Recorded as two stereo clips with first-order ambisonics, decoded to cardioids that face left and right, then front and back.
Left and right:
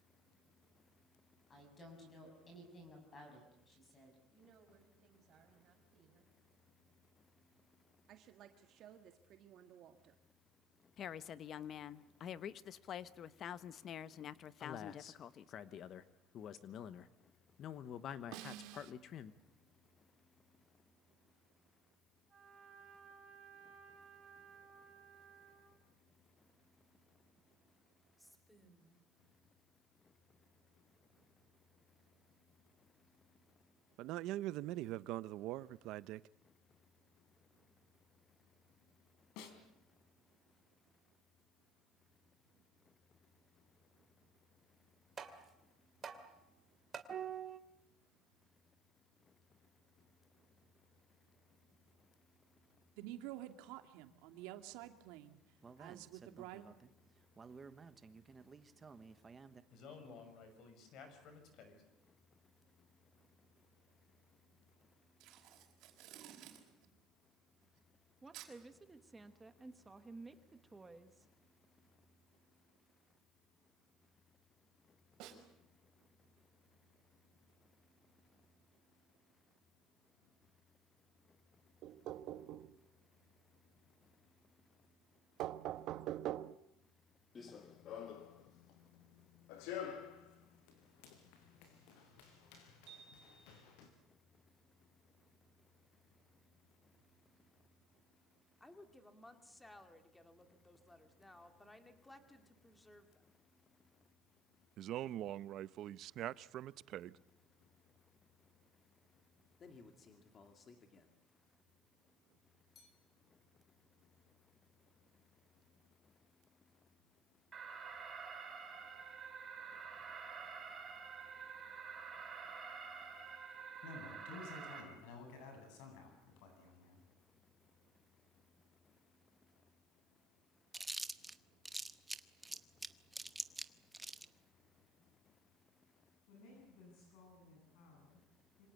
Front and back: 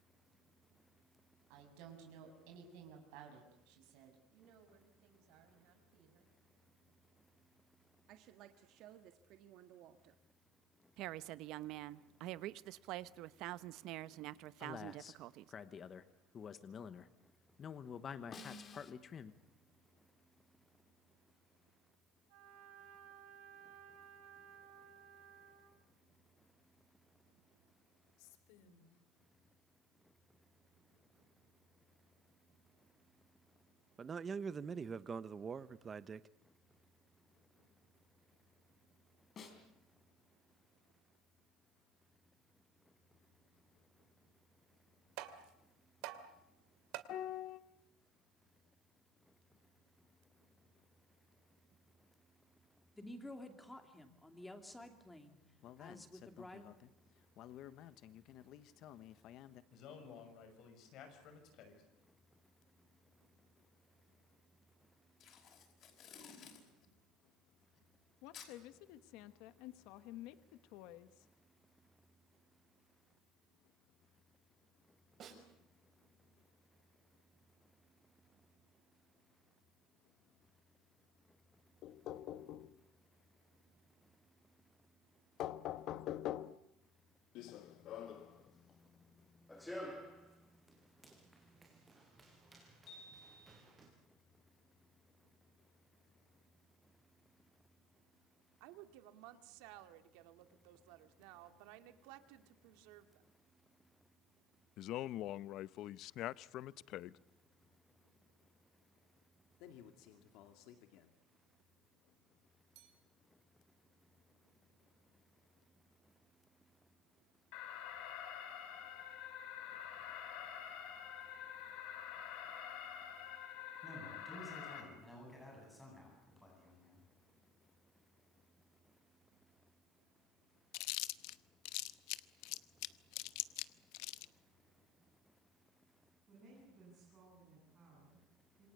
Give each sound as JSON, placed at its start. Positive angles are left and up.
{"t": 1.5, "sound": "a woman speaking", "azimuth_deg": 165, "distance_m": 6.5}
{"t": 4.3, "sound": "a woman speaking", "azimuth_deg": -150, "distance_m": 6.0}
{"t": 8.1, "sound": "a woman speaking", "azimuth_deg": -140, "distance_m": 1.6}
{"t": 11.0, "sound": "a woman speaking", "azimuth_deg": 145, "distance_m": 0.9}
{"t": 14.6, "sound": "a man speaking", "azimuth_deg": 55, "distance_m": 1.0}
{"t": 18.3, "sound": "a snare drum", "azimuth_deg": -65, "distance_m": 1.9}
{"t": 22.3, "sound": "a trumpet", "azimuth_deg": -160, "distance_m": 5.5}
{"t": 28.2, "sound": "a woman speaking", "azimuth_deg": 0, "distance_m": 3.0}
{"t": 34.0, "sound": "a man speaking", "azimuth_deg": -110, "distance_m": 0.7}
{"t": 39.4, "sound": "a snare drum", "azimuth_deg": 65, "distance_m": 3.5}
{"t": 45.2, "sound": "tapping", "azimuth_deg": -160, "distance_m": 2.5}
{"t": 47.1, "sound": "a piano", "azimuth_deg": -35, "distance_m": 1.2}
{"t": 53.0, "sound": "a woman speaking", "azimuth_deg": -85, "distance_m": 2.5}
{"t": 55.6, "sound": "a man speaking", "azimuth_deg": -20, "distance_m": 1.3}
{"t": 59.7, "sound": "a man speaking", "azimuth_deg": 45, "distance_m": 6.5}
{"t": 65.2, "sound": "tape being pulled", "azimuth_deg": -50, "distance_m": 5.0}
{"t": 68.2, "sound": "a woman speaking", "azimuth_deg": -10, "distance_m": 1.2}
{"t": 75.2, "sound": "a snare drum", "azimuth_deg": -125, "distance_m": 5.5}
{"t": 81.8, "sound": "knocking", "azimuth_deg": -45, "distance_m": 0.9}
{"t": 87.3, "sound": "running footsteps", "azimuth_deg": 20, "distance_m": 2.0}
{"t": 92.9, "sound": "a chime", "azimuth_deg": -40, "distance_m": 4.0}
{"t": 98.6, "sound": "a woman speaking", "azimuth_deg": 175, "distance_m": 2.0}
{"t": 104.8, "sound": "a man speaking", "azimuth_deg": -40, "distance_m": 0.6}
{"t": 109.6, "sound": "a man speaking", "azimuth_deg": 25, "distance_m": 2.5}
{"t": 112.8, "sound": "a bell", "azimuth_deg": 150, "distance_m": 5.0}
{"t": 117.5, "sound": "an alarm", "azimuth_deg": -20, "distance_m": 5.5}
{"t": 123.8, "sound": "a man speaking", "azimuth_deg": 85, "distance_m": 9.0}
{"t": 130.7, "sound": "chewing", "azimuth_deg": -5, "distance_m": 0.9}
{"t": 136.3, "sound": "a woman speaking", "azimuth_deg": 115, "distance_m": 9.5}